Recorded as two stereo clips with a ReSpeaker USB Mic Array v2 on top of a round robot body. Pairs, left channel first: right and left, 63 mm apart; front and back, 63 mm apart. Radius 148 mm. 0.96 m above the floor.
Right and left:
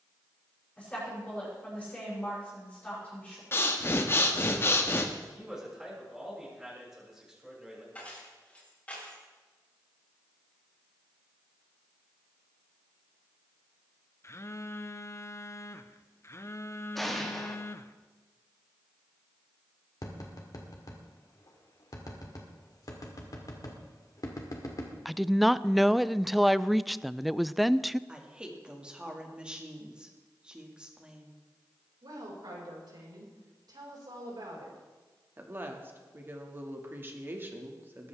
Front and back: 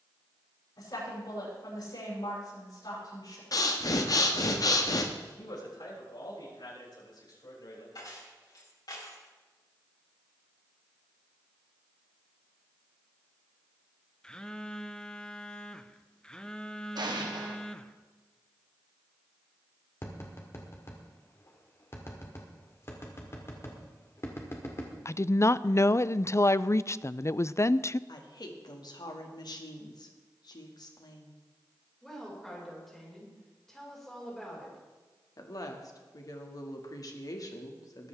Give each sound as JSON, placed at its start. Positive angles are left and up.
{"t": 0.8, "sound": "a woman speaking", "azimuth_deg": -20, "distance_m": 9.0}
{"t": 3.5, "sound": "breathing", "azimuth_deg": -35, "distance_m": 1.1}
{"t": 5.2, "sound": "a man speaking", "azimuth_deg": 5, "distance_m": 6.5}
{"t": 8.0, "sound": "keys jangling", "azimuth_deg": -20, "distance_m": 5.5}
{"t": 14.2, "sound": "a phone buzzing", "azimuth_deg": -75, "distance_m": 1.0}
{"t": 16.9, "sound": "an explosion", "azimuth_deg": -175, "distance_m": 1.8}
{"t": 20.0, "sound": "tapping", "azimuth_deg": -50, "distance_m": 1.9}
{"t": 25.1, "sound": "a woman speaking", "azimuth_deg": 0, "distance_m": 0.5}
{"t": 28.1, "sound": "a woman speaking", "azimuth_deg": 15, "distance_m": 2.0}
{"t": 32.0, "sound": "a woman speaking", "azimuth_deg": 90, "distance_m": 5.0}
{"t": 35.4, "sound": "a woman speaking", "azimuth_deg": 30, "distance_m": 2.0}